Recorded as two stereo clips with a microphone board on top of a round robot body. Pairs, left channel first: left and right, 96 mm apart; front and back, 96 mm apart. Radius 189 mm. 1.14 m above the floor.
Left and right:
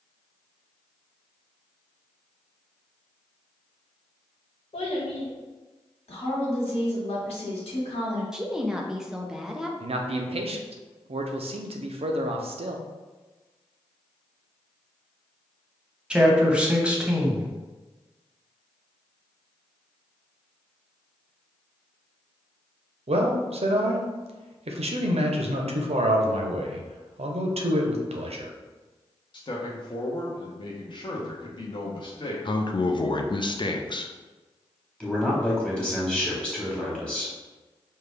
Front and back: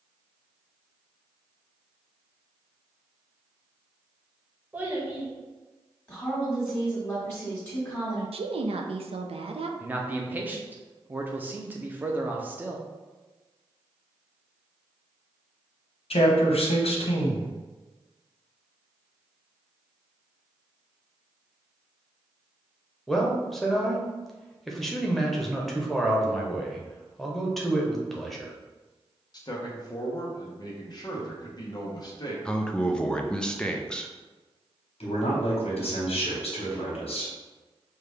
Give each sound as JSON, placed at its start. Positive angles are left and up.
{"t": 4.7, "sound": "a child speaking", "azimuth_deg": 105, "distance_m": 1.2}
{"t": 6.1, "sound": "a woman speaking", "azimuth_deg": 70, "distance_m": 1.5}
{"t": 8.3, "sound": "a woman speaking", "azimuth_deg": -175, "distance_m": 0.6}
{"t": 9.8, "sound": "a man speaking", "azimuth_deg": -110, "distance_m": 0.5}
{"t": 16.1, "sound": "a man speaking", "azimuth_deg": -10, "distance_m": 0.9}
{"t": 23.1, "sound": "a man speaking", "azimuth_deg": -90, "distance_m": 0.7}
{"t": 29.3, "sound": "a man speaking", "azimuth_deg": 50, "distance_m": 0.9}
{"t": 32.5, "sound": "a man speaking", "azimuth_deg": 80, "distance_m": 0.7}
{"t": 35.0, "sound": "a man speaking", "azimuth_deg": 10, "distance_m": 1.2}